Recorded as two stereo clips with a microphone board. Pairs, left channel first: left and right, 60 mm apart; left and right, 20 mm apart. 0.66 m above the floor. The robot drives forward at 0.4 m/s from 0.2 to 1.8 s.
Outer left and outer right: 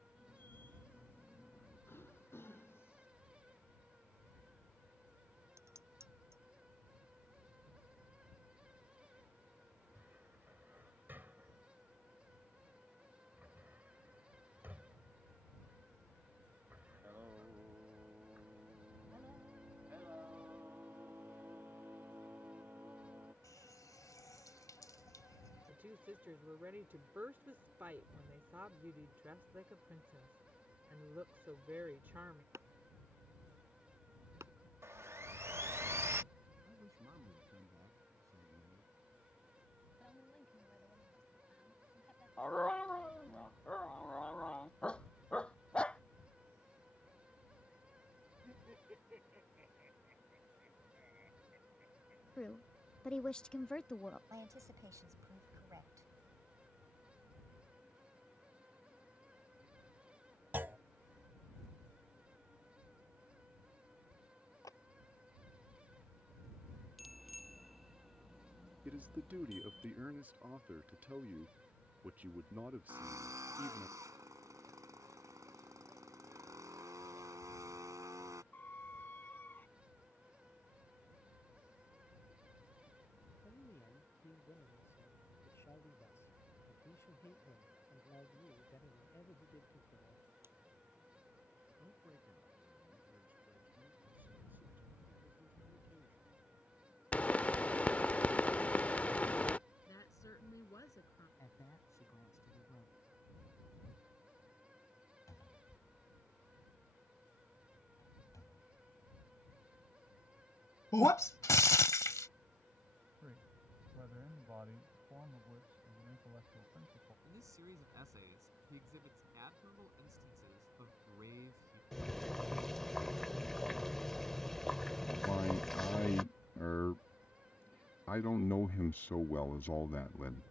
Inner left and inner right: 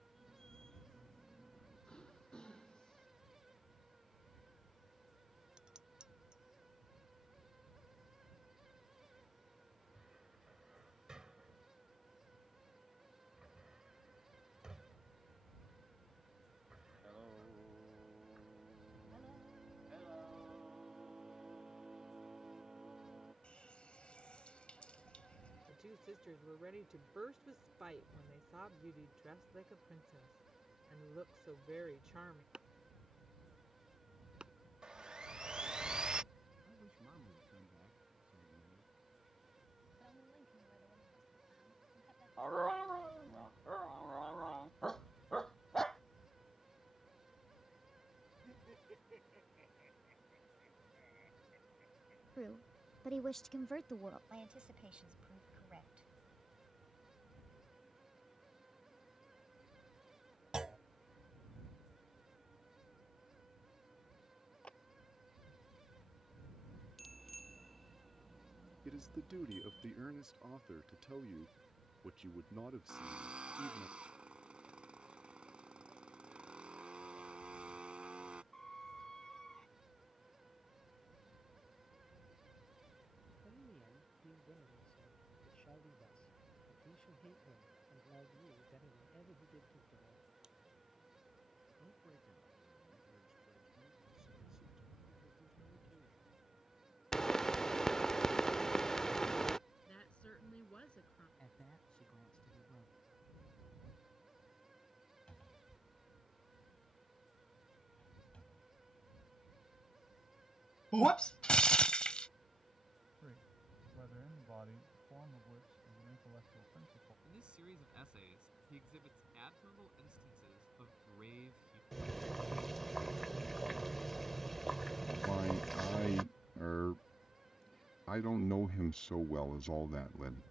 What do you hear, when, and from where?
1.9 s throat clearing: 40° left (ahead or behind)
5.6 s dishes clattering: 50° right (ahead or behind)
9.9 s a cupboard door: 35° right (ahead or behind)
16.9 s singing: 40° right (ahead or behind)
23.4 s a running tap: 80° left
25.7 s a woman speaking: 35° right (ahead or behind)
32.5 s chopping: 55° right (ahead or behind)
34.8 s sawing: 45° right (ahead or behind)
36.6 s a man speaking: 80° right
40.0 s a woman speaking: 10° left (ahead or behind)
42.4 s a dog barking: 15° left (ahead or behind)
48.4 s laughter: 25° right (ahead or behind)
52.4 s a woman speaking: 15° left (ahead or behind)
54.3 s a woman speaking: 70° right (ahead or behind)
60.5 s a clunk: 30° right (ahead or behind)
64.6 s a clap: 70° left (ahead or behind)
67.0 s a bicycle bell: centre (ahead or behind)
68.8 s a man speaking: 25° right (ahead or behind)
72.9 s a drill: 65° right (ahead or behind)
78.5 s a squeak: 35° left (ahead or behind)
83.4 s a man speaking: 45° left (ahead or behind)
90.4 s scissors: 45° right (ahead or behind)
91.8 s a man speaking: 30° right (ahead or behind)
97.1 s a pop: 25° left (ahead or behind)
99.9 s a woman speaking: 70° left (ahead or behind)
101.4 s a man speaking: 60° left (ahead or behind)
105.3 s a cupboard door: 75° left (ahead or behind)
110.9 s breaking glass: 60° left (ahead or behind)
113.2 s a man speaking: 30° right (ahead or behind)
117.2 s a man speaking: 70° right (ahead or behind)
121.9 s boiling: 5° left (ahead or behind)
125.2 s a man speaking: 35° left (ahead or behind)